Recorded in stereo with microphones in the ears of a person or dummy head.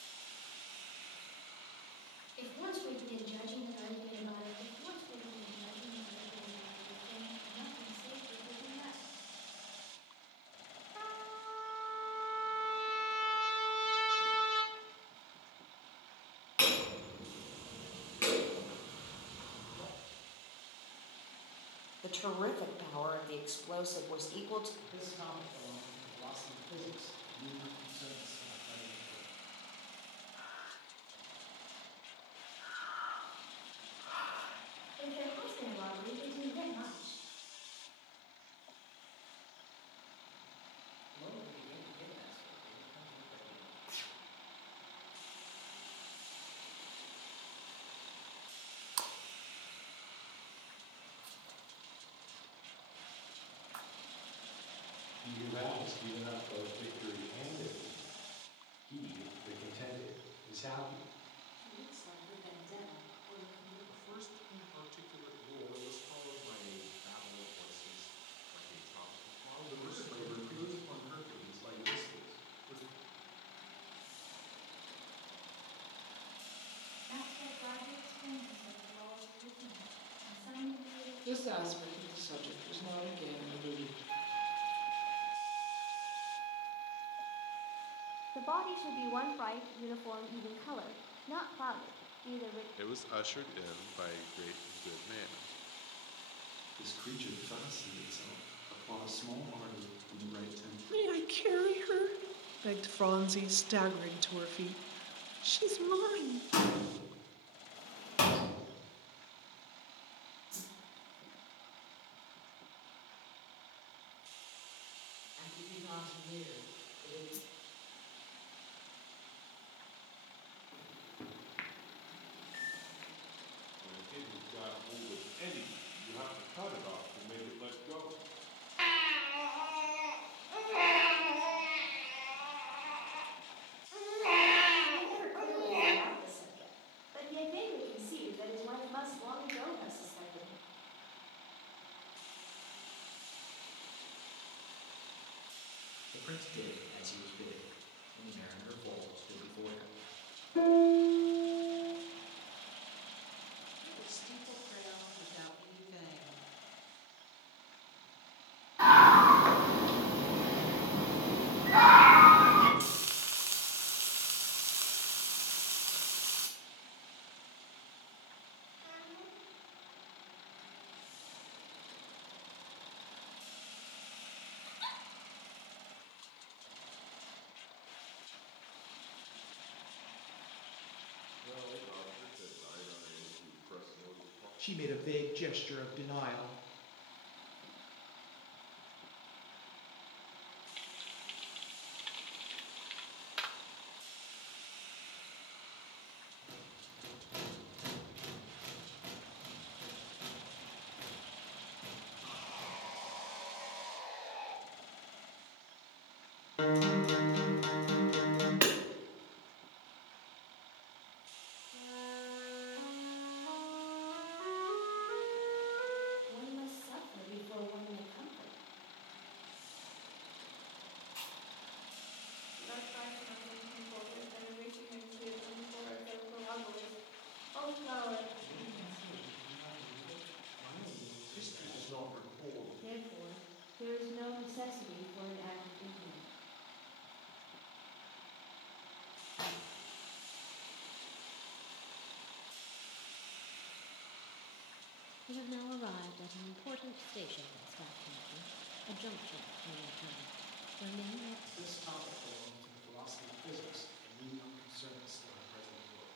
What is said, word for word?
If once we begin judging and arguing about it, if once we begin judging and arguing about it, then nothing sacred will be left. The terrific power of the explosive was equal to this comic along with philosophy of physics. We were concerned about fighting it. If they're hosting a robbery, they didn't get much. Well, we began to get that sort of thing. He aroused even up both victory and defeat. He, the contented, is happy. It looks like the vendetta. Well, the first inarticulate war was followed by a battle of horses, like a tropical cloud. The first labor includes upon Hercules like Ulysses. That's what Roger explains as the law of routine. This aspect of the subject was not again alluded to. The body should be one bright, uniform, even color, not clouded. Either it was ushered in by a great and good man. This creature fastened itself upon a small artery in the right temple. May I carry her? Begged Phronsie, staggering to her feet. She's mine. And if you not near, it is. Got hold of any, you have to cut it off to make it let go. But he had vaguely conceived that his wife must long ago have suspected him. The prince did as he was bidden, and Nina and her foal stood before him. She made a vague gesture of denial. Therefore, there is no necessity for an act of ignorance. We have now arrived at an important station in Scott County, a junction in the town, where many of this topic belongs to the philosophy of physics, and we are concerned with the present world.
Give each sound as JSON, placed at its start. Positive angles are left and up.
{"t": 2.4, "sound": "a woman speaking", "side_deg": 50, "distance_m": 3.5}
{"t": 4.6, "sound": "a woman speaking", "side_deg": 10, "distance_m": 4.0}
{"t": 10.9, "sound": "a trumpet", "side_deg": 0, "distance_m": 1.5}
{"t": 16.6, "sound": "hammering", "side_deg": 15, "distance_m": 2.5}
{"t": 22.0, "sound": "a woman speaking", "side_deg": 30, "distance_m": 1.2}
{"t": 24.8, "sound": "a man speaking", "side_deg": -20, "distance_m": 3.5}
{"t": 30.4, "sound": "breathing", "side_deg": 80, "distance_m": 0.9}
{"t": 35.0, "sound": "a woman speaking", "side_deg": 15, "distance_m": 3.5}
{"t": 41.1, "sound": "a man speaking", "side_deg": 55, "distance_m": 3.5}
{"t": 43.9, "sound": "a gunshot", "side_deg": 10, "distance_m": 1.1}
{"t": 49.0, "sound": "a splash", "side_deg": -60, "distance_m": 0.7}
{"t": 55.2, "sound": "a man speaking", "side_deg": 30, "distance_m": 4.0}
{"t": 61.6, "sound": "a woman speaking", "side_deg": 45, "distance_m": 3.5}
{"t": 63.9, "sound": "a man speaking", "side_deg": -60, "distance_m": 1.1}
{"t": 69.7, "sound": "a man speaking", "side_deg": -20, "distance_m": 2.5}
{"t": 71.9, "sound": "a snare drum", "side_deg": 40, "distance_m": 4.5}
{"t": 77.1, "sound": "a woman speaking", "side_deg": -40, "distance_m": 3.5}
{"t": 81.2, "sound": "a woman speaking", "side_deg": -30, "distance_m": 1.7}
{"t": 84.1, "sound": "a flute", "side_deg": -30, "distance_m": 0.6}
{"t": 88.3, "sound": "a woman speaking", "side_deg": 10, "distance_m": 0.7}
{"t": 92.8, "sound": "a man speaking", "side_deg": 65, "distance_m": 0.5}
{"t": 96.8, "sound": "a man speaking", "side_deg": 5, "distance_m": 2.5}
{"t": 100.9, "sound": "a woman speaking", "side_deg": -60, "distance_m": 0.5}
{"t": 106.5, "sound": "a door slam", "side_deg": 80, "distance_m": 1.9}
{"t": 110.5, "sound": "a whoosh", "side_deg": -45, "distance_m": 1.6}
{"t": 115.4, "sound": "a woman speaking", "side_deg": -15, "distance_m": 3.0}
{"t": 117.3, "sound": "a whoosh", "side_deg": 55, "distance_m": 0.6}
{"t": 120.7, "sound": "a microwave", "side_deg": 20, "distance_m": 1.2}
{"t": 123.8, "sound": "a man speaking", "side_deg": -10, "distance_m": 0.9}
{"t": 128.8, "sound": "a baby crying", "side_deg": -5, "distance_m": 2.5}
{"t": 134.9, "sound": "a woman speaking", "side_deg": -15, "distance_m": 2.5}
{"t": 139.5, "sound": "a finger snap", "side_deg": -45, "distance_m": 1.0}
{"t": 146.1, "sound": "a man speaking", "side_deg": 70, "distance_m": 2.0}
{"t": 150.6, "sound": "a piano", "side_deg": 65, "distance_m": 3.0}
{"t": 153.8, "sound": "a woman speaking", "side_deg": 75, "distance_m": 2.0}
{"t": 158.8, "sound": "a scream", "side_deg": -15, "distance_m": 4.0}
{"t": 162.8, "sound": "frying", "side_deg": -15, "distance_m": 0.6}
{"t": 168.8, "sound": "a child speaking", "side_deg": -65, "distance_m": 1.6}
{"t": 174.7, "sound": "a giggle", "side_deg": 25, "distance_m": 1.5}
{"t": 181.4, "sound": "a man speaking", "side_deg": -30, "distance_m": 1.3}
{"t": 184.6, "sound": "a man speaking", "side_deg": 45, "distance_m": 0.7}
{"t": 190.8, "sound": "typing on a keyboard", "side_deg": -5, "distance_m": 0.7}
{"t": 196.4, "sound": "a rattle", "side_deg": -10, "distance_m": 1.7}
{"t": 202.2, "sound": "sawing", "side_deg": 0, "distance_m": 2.0}
{"t": 206.6, "sound": "a guitar", "side_deg": 35, "distance_m": 1.5}
{"t": 208.6, "sound": "hammering", "side_deg": -10, "distance_m": 1.5}
{"t": 211.7, "sound": "a flute", "side_deg": -65, "distance_m": 1.0}
{"t": 216.3, "sound": "a woman speaking", "side_deg": 20, "distance_m": 4.0}
{"t": 221.2, "sound": "chewing", "side_deg": 20, "distance_m": 2.5}
{"t": 222.6, "sound": "a woman speaking", "side_deg": 15, "distance_m": 3.5}
{"t": 228.4, "sound": "a man speaking", "side_deg": 75, "distance_m": 1.4}
{"t": 231.3, "sound": "a man speaking", "side_deg": 35, "distance_m": 4.5}
{"t": 232.8, "sound": "a woman speaking", "side_deg": -15, "distance_m": 1.7}
{"t": 239.4, "sound": "knocking", "side_deg": 20, "distance_m": 1.1}
{"t": 245.3, "sound": "a woman speaking", "side_deg": 30, "distance_m": 0.5}
{"t": 251.4, "sound": "a man speaking", "side_deg": 0, "distance_m": 4.5}